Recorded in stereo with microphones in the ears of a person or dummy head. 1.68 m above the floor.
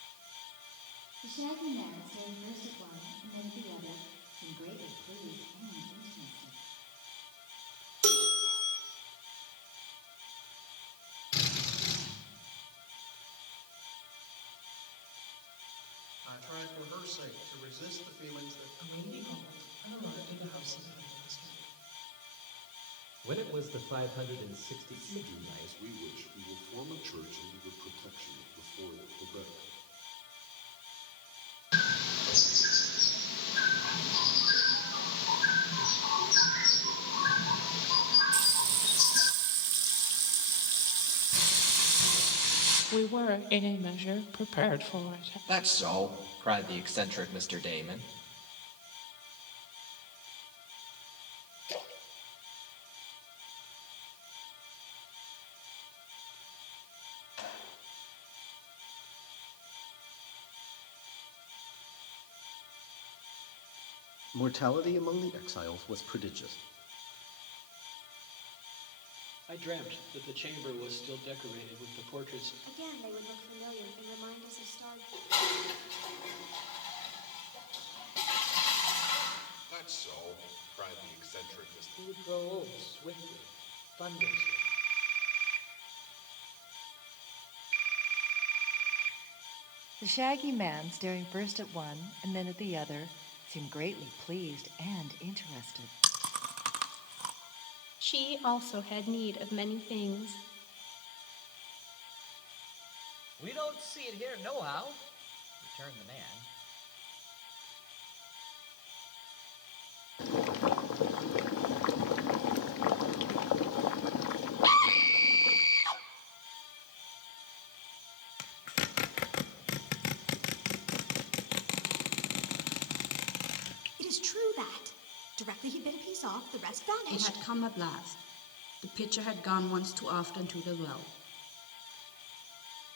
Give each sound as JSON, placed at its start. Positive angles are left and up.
{"t": 1.2, "sound": "a woman speaking", "side_deg": -70, "distance_m": 4.5}
{"t": 8.0, "sound": "a bell", "side_deg": -85, "distance_m": 6.5}
{"t": 11.3, "sound": "a drill", "side_deg": 15, "distance_m": 9.0}
{"t": 16.2, "sound": "a man speaking", "side_deg": -85, "distance_m": 3.5}
{"t": 18.8, "sound": "a woman speaking", "side_deg": -85, "distance_m": 9.0}
{"t": 23.2, "sound": "a man speaking", "side_deg": -70, "distance_m": 1.6}
{"t": 24.9, "sound": "a man speaking", "side_deg": -70, "distance_m": 4.0}
{"t": 31.7, "sound": "a bird", "side_deg": 55, "distance_m": 1.6}
{"t": 38.3, "sound": "a running tap", "side_deg": -55, "distance_m": 1.3}
{"t": 41.3, "sound": "frying", "side_deg": -80, "distance_m": 7.0}
{"t": 42.9, "sound": "a woman speaking", "side_deg": 45, "distance_m": 1.1}
{"t": 45.5, "sound": "a man speaking", "side_deg": -30, "distance_m": 2.5}
{"t": 51.7, "sound": "a splash", "side_deg": 10, "distance_m": 1.8}
{"t": 57.4, "sound": "a gunshot", "side_deg": 60, "distance_m": 4.5}
{"t": 64.3, "sound": "a man speaking", "side_deg": 75, "distance_m": 0.8}
{"t": 69.5, "sound": "a man speaking", "side_deg": -30, "distance_m": 3.5}
{"t": 72.6, "sound": "a woman speaking", "side_deg": -90, "distance_m": 2.0}
{"t": 75.1, "sound": "dishes clattering", "side_deg": 20, "distance_m": 7.0}
{"t": 79.7, "sound": "a man speaking", "side_deg": 40, "distance_m": 5.0}
{"t": 82.0, "sound": "a man speaking", "side_deg": 25, "distance_m": 5.0}
{"t": 84.2, "sound": "a phone ringing", "side_deg": -75, "distance_m": 2.5}
{"t": 90.0, "sound": "a woman speaking", "side_deg": -10, "distance_m": 0.7}
{"t": 96.0, "sound": "chewing", "side_deg": -25, "distance_m": 0.7}
{"t": 98.0, "sound": "a woman speaking", "side_deg": 35, "distance_m": 1.2}
{"t": 103.4, "sound": "a man speaking", "side_deg": 0, "distance_m": 0.9}
{"t": 110.2, "sound": "boiling", "side_deg": 65, "distance_m": 0.9}
{"t": 114.6, "sound": "a scream", "side_deg": 15, "distance_m": 0.6}
{"t": 118.4, "sound": "a zipper", "side_deg": 40, "distance_m": 0.9}
{"t": 124.0, "sound": "a woman speaking", "side_deg": -75, "distance_m": 1.3}
{"t": 127.1, "sound": "a woman speaking", "side_deg": 65, "distance_m": 1.8}